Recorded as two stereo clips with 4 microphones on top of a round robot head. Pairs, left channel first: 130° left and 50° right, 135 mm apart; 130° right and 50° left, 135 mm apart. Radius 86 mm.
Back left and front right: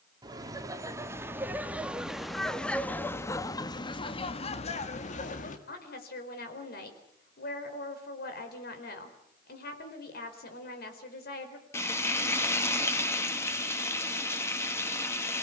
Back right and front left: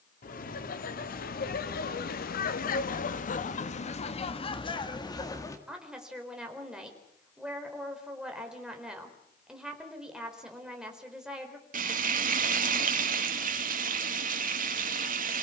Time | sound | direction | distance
0.2 | laughter | 110° right | 2.5 m
5.7 | a woman speaking | 135° left | 4.5 m
11.7 | frying | 60° left | 1.9 m